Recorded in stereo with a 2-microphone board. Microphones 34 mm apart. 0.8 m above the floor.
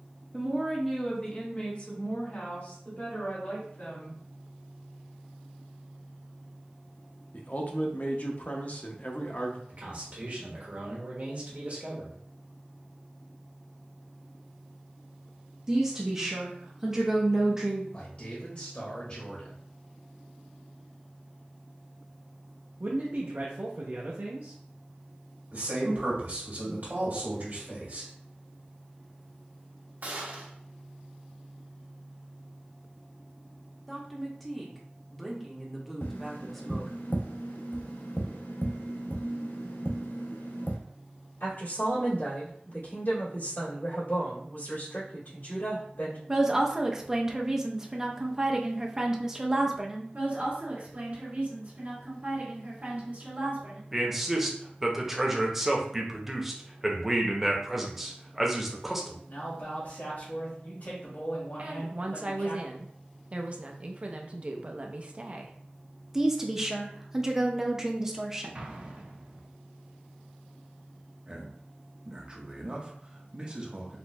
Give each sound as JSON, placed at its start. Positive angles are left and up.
{"t": 0.3, "sound": "a woman speaking", "side_deg": -10, "distance_m": 0.9}
{"t": 7.3, "sound": "a man speaking", "side_deg": 50, "distance_m": 0.7}
{"t": 9.7, "sound": "a man speaking", "side_deg": -45, "distance_m": 1.4}
{"t": 15.7, "sound": "a woman speaking", "side_deg": -15, "distance_m": 0.8}
{"t": 17.9, "sound": "a man speaking", "side_deg": 35, "distance_m": 1.2}
{"t": 22.8, "sound": "a man speaking", "side_deg": -50, "distance_m": 0.5}
{"t": 25.5, "sound": "a man speaking", "side_deg": -55, "distance_m": 2.0}
{"t": 30.0, "sound": "a gunshot", "side_deg": -65, "distance_m": 1.4}
{"t": 33.9, "sound": "a woman speaking", "side_deg": 5, "distance_m": 0.9}
{"t": 36.0, "sound": "tapping", "side_deg": 65, "distance_m": 0.5}
{"t": 41.4, "sound": "a woman speaking", "side_deg": 70, "distance_m": 2.0}
{"t": 46.3, "sound": "a woman speaking", "side_deg": -15, "distance_m": 0.5}
{"t": 50.1, "sound": "a woman speaking", "side_deg": -50, "distance_m": 2.0}
{"t": 53.9, "sound": "a man speaking", "side_deg": -10, "distance_m": 0.7}
{"t": 59.3, "sound": "a man speaking", "side_deg": 60, "distance_m": 1.7}
{"t": 61.6, "sound": "a woman speaking", "side_deg": -35, "distance_m": 0.6}
{"t": 66.1, "sound": "a woman speaking", "side_deg": -10, "distance_m": 0.5}
{"t": 68.5, "sound": "an explosion", "side_deg": -35, "distance_m": 0.9}
{"t": 71.3, "sound": "a man speaking", "side_deg": -25, "distance_m": 0.9}